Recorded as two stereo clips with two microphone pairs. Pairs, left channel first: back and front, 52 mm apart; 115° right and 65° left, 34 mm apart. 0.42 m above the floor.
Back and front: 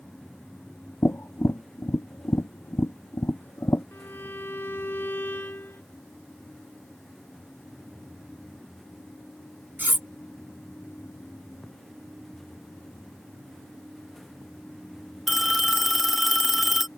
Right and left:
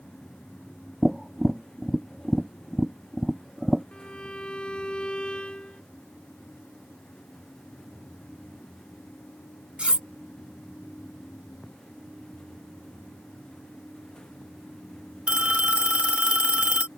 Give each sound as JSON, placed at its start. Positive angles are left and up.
{"t": 1.0, "sound": "tapping", "azimuth_deg": 150}
{"t": 3.9, "sound": "a violin", "azimuth_deg": -165}
{"t": 9.8, "sound": "cutlery clinking", "azimuth_deg": 25}
{"t": 15.3, "sound": "a phone ringing", "azimuth_deg": 80}